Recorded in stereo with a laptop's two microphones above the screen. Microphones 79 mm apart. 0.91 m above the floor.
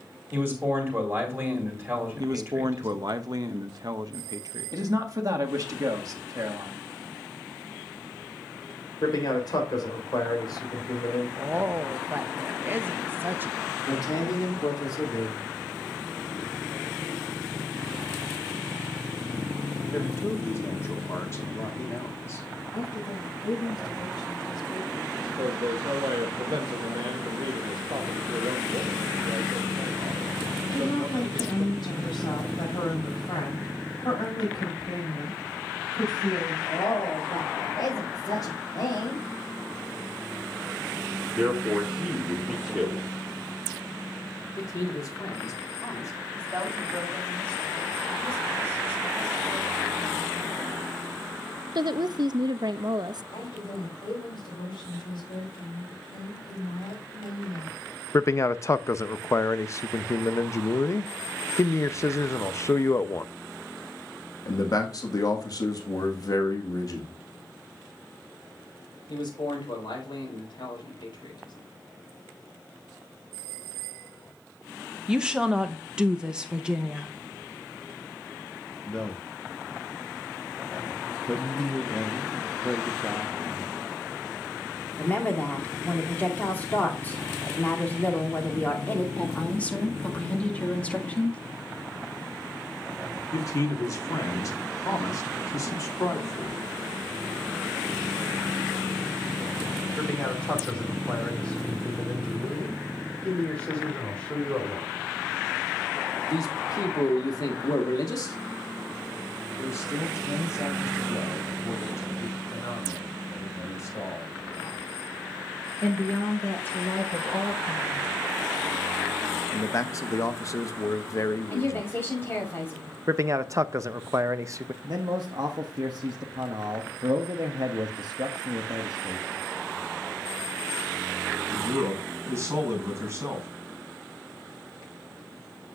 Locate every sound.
0.3 s a man speaking: 30° right (ahead or behind), 2.5 m
2.2 s a man speaking: 55° right (ahead or behind), 0.5 m
4.7 s a man speaking: 50° right (ahead or behind), 1.7 m
9.0 s a man speaking: 60° left (ahead or behind), 3.5 m
11.4 s a woman speaking: 25° right (ahead or behind), 0.7 m
13.9 s a man speaking: 55° left (ahead or behind), 2.5 m
19.9 s a man speaking: 35° left (ahead or behind), 1.6 m
22.7 s a woman speaking: 55° left (ahead or behind), 1.4 m
25.2 s a man speaking: 60° right (ahead or behind), 1.1 m
30.6 s a woman speaking: 80° left, 3.5 m
36.7 s a woman speaking: 50° left (ahead or behind), 4.5 m
41.4 s a man speaking: 10° right (ahead or behind), 2.5 m
44.6 s a man speaking: 45° left (ahead or behind), 1.7 m
46.4 s a woman speaking: 25° right (ahead or behind), 4.5 m
51.8 s a woman speaking: 65° right (ahead or behind), 0.5 m
53.3 s a woman speaking: 85° left, 4 m
58.1 s a man speaking: 40° left (ahead or behind), 0.6 m
64.5 s a man speaking: 50° left (ahead or behind), 1.4 m
69.1 s a man speaking: 75° left (ahead or behind), 4.5 m
75.1 s a woman speaking: 10° right (ahead or behind), 0.7 m
78.9 s a man speaking: 10° left (ahead or behind), 0.9 m
85.0 s a woman speaking: 20° left (ahead or behind), 1.9 m
89.2 s a woman speaking: 20° left (ahead or behind), 1.8 m
93.3 s a man speaking: 45° left (ahead or behind), 1.5 m
100.0 s a man speaking: 20° left (ahead or behind), 6.5 m
106.3 s a man speaking: 55° left (ahead or behind), 1.5 m
109.6 s a man speaking: 40° left (ahead or behind), 5.5 m
115.8 s a woman speaking: 25° left (ahead or behind), 1.1 m
119.5 s a man speaking: 40° left (ahead or behind), 0.6 m
121.5 s a woman speaking: 30° left (ahead or behind), 6 m
123.1 s a man speaking: 40° right (ahead or behind), 0.6 m
124.8 s a man speaking: 60° right (ahead or behind), 0.8 m
131.5 s a man speaking: 30° right (ahead or behind), 5 m